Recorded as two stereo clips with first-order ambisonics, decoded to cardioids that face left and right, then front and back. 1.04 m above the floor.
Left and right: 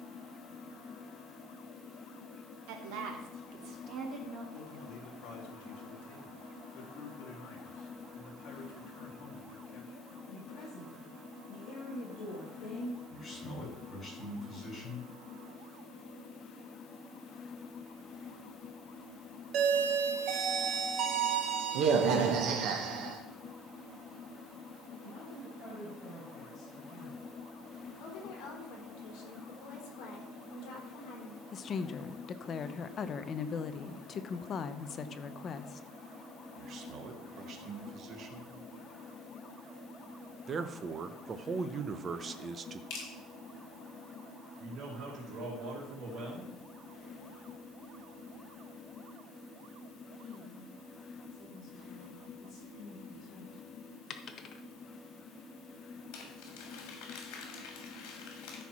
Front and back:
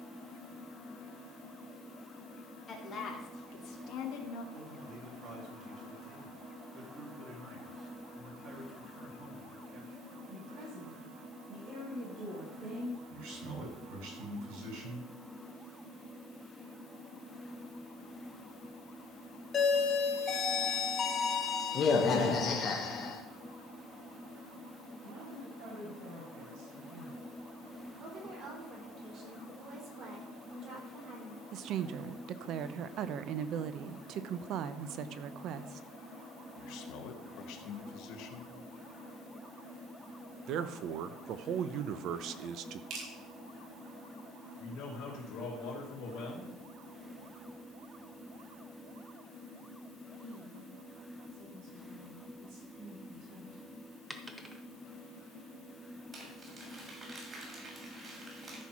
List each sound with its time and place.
2.7 s a woman speaking: 70° right, 2.5 m; by 4.4 s 20° right, 1.8 m
4.5 s a man speaking: 130° left, 2.5 m
10.3 s a woman speaking: 125° left, 7 m
13.1 s a man speaking: 170° left, 5 m
19.5 s a doorbell: 65° right, 1.2 m
25.0 s a woman speaking: straight behind, 4 m
28.0 s a woman speaking: 130° left, 4 m
31.5 s a woman speaking: 145° left, 0.6 m
36.6 s a man speaking: 40° right, 1.4 m
40.5 s a man speaking: 150° right, 0.6 m
42.9 s dripping: 135° left, 3.5 m
44.6 s a man speaking: 50° right, 3 m
50.2 s a woman speaking: 155° left, 6 m
54.1 s a dropped coin: 100° left, 0.8 m
56.1 s crumpling: 110° left, 3 m